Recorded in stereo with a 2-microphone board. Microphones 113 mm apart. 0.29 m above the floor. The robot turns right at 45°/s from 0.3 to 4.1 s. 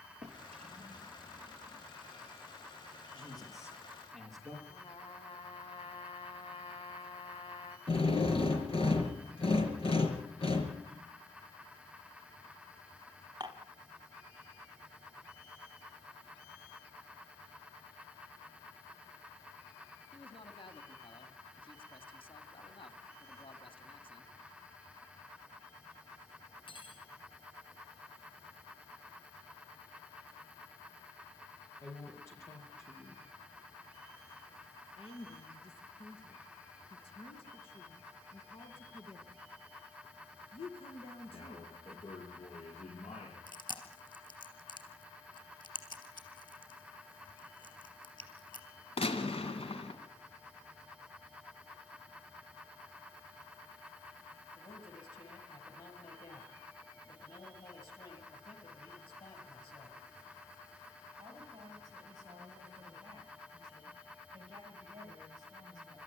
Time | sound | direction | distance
0.2 | a drawer | 85° right | 3 m
3.1 | a man speaking | 135° left | 7.5 m
4.7 | a trumpet | 55° left (ahead or behind) | 1.6 m
7.9 | a drill | 55° left (ahead or behind) | 4 m
13.4 | dishes clattering | 35° right (ahead or behind) | 1.4 m
20.1 | a man speaking | 50° left (ahead or behind) | 2 m
26.7 | cutlery clinking | 50° left (ahead or behind) | 3.5 m
31.8 | a woman speaking | 25° left (ahead or behind) | 6 m
35.0 | a woman speaking | 60° left (ahead or behind) | 3 m
41.2 | a man speaking | 80° left | 7.5 m
43.5 | chewing | 40° left (ahead or behind) | 3 m
49.0 | a gunshot | 55° left (ahead or behind) | 2.5 m
54.5 | a man speaking | 50° left (ahead or behind) | 7 m
61.2 | a woman speaking | 40° right (ahead or behind) | 7.5 m